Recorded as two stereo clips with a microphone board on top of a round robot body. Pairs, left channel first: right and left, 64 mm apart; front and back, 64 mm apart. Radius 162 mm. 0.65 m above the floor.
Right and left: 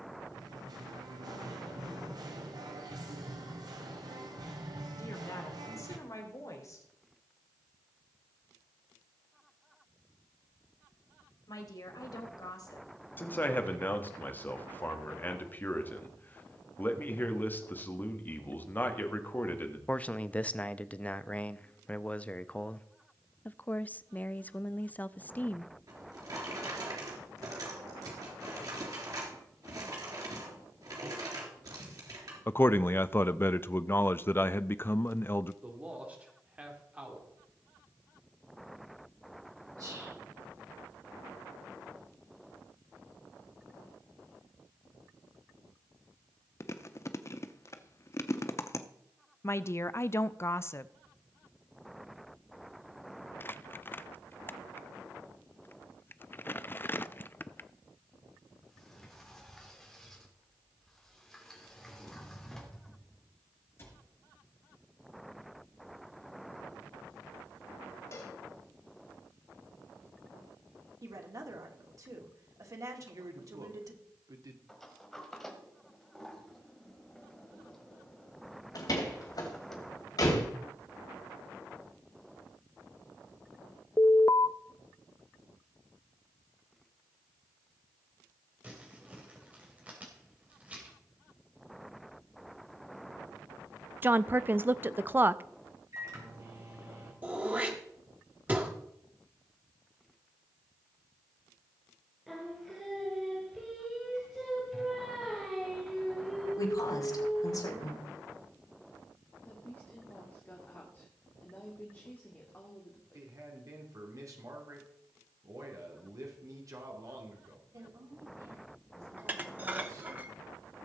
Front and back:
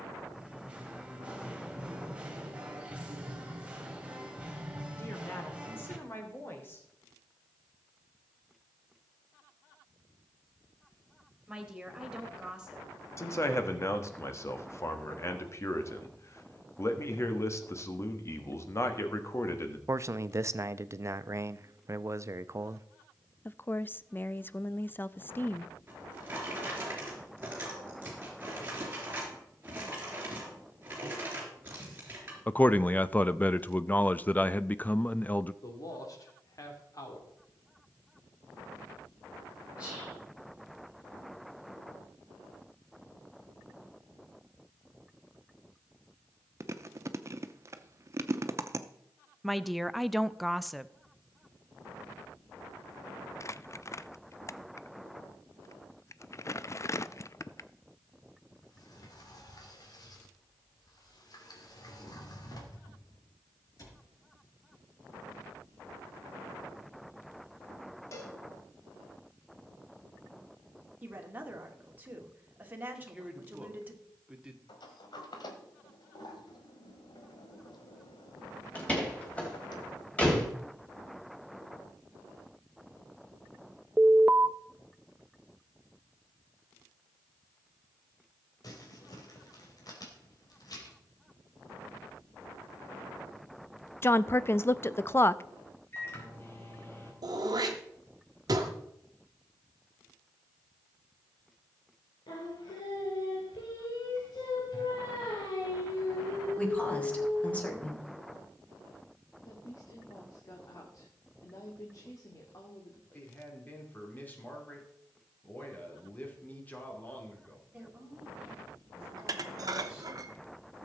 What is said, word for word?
Dear madam, consider my voice. My dear, I don't gossip. Since I have announced myself a farmer and a Puritan, let me here list the saloon evils not yet recorded in the... Fortunately, this night it did not rain, but it was very cold. Of course, Mary's womanly self-esteem. Accordingly, I thought it better to acknowledge that I had become an elder... The lost half hour. My dear, I don't gossip. He read another article, too, a financial one, which alluded to... But did... John Perkins looked at the clock. We paused, uncertain. The beast in box got out, and I've been chasing it all over the place. It hadn't been for Miss Margaret, boy, to lift me job long ago. Their only pet was that of the fish.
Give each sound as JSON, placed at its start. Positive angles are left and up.
{"t": 0.3, "sound": "singing", "azimuth_deg": 110, "distance_m": 1.2}
{"t": 5.0, "sound": "a woman speaking", "azimuth_deg": -55, "distance_m": 3.0}
{"t": 11.5, "sound": "a woman speaking", "azimuth_deg": -100, "distance_m": 2.5}
{"t": 13.2, "sound": "a man speaking", "azimuth_deg": -35, "distance_m": 1.6}
{"t": 19.9, "sound": "a man speaking", "azimuth_deg": -155, "distance_m": 0.7}
{"t": 23.4, "sound": "a woman speaking", "azimuth_deg": -40, "distance_m": 0.6}
{"t": 25.9, "sound": "a drawer", "azimuth_deg": 115, "distance_m": 3.0}
{"t": 32.5, "sound": "a man speaking", "azimuth_deg": -55, "distance_m": 0.6}
{"t": 35.6, "sound": "a man speaking", "azimuth_deg": 25, "distance_m": 3.0}
{"t": 39.8, "sound": "whispering", "azimuth_deg": 105, "distance_m": 6.5}
{"t": 46.6, "sound": "chewing", "azimuth_deg": -135, "distance_m": 0.7}
{"t": 49.4, "sound": "a woman speaking", "azimuth_deg": -90, "distance_m": 0.7}
{"t": 53.4, "sound": "crumpling", "azimuth_deg": -35, "distance_m": 0.5}
{"t": 58.5, "sound": "a sliding door", "azimuth_deg": -5, "distance_m": 3.0}
{"t": 63.8, "sound": "a cupboard door", "azimuth_deg": -35, "distance_m": 5.5}
{"t": 68.1, "sound": "a cowbell", "azimuth_deg": -45, "distance_m": 0.9}
{"t": 71.0, "sound": "a woman speaking", "azimuth_deg": 120, "distance_m": 2.5}
{"t": 73.0, "sound": "a man speaking", "azimuth_deg": 100, "distance_m": 2.0}
{"t": 74.7, "sound": "a sliding door", "azimuth_deg": -5, "distance_m": 1.5}
{"t": 78.8, "sound": "a door slam", "azimuth_deg": -70, "distance_m": 3.0}
{"t": 84.0, "sound": "an alarm", "azimuth_deg": -115, "distance_m": 0.6}
{"t": 88.6, "sound": "crumpling", "azimuth_deg": 20, "distance_m": 3.0}
{"t": 94.0, "sound": "a woman speaking", "azimuth_deg": 40, "distance_m": 0.7}
{"t": 95.9, "sound": "a microwave", "azimuth_deg": 55, "distance_m": 4.0}
{"t": 97.2, "sound": "throat clearing", "azimuth_deg": 155, "distance_m": 1.4}
{"t": 102.3, "sound": "singing", "azimuth_deg": 0, "distance_m": 3.0}
{"t": 106.6, "sound": "a woman speaking", "azimuth_deg": -70, "distance_m": 2.5}
{"t": 109.5, "sound": "a woman speaking", "azimuth_deg": -25, "distance_m": 2.5}
{"t": 113.0, "sound": "a man speaking", "azimuth_deg": 60, "distance_m": 3.0}
{"t": 117.7, "sound": "a woman speaking", "azimuth_deg": 110, "distance_m": 5.0}
{"t": 119.2, "sound": "dishes clattering", "azimuth_deg": 155, "distance_m": 0.9}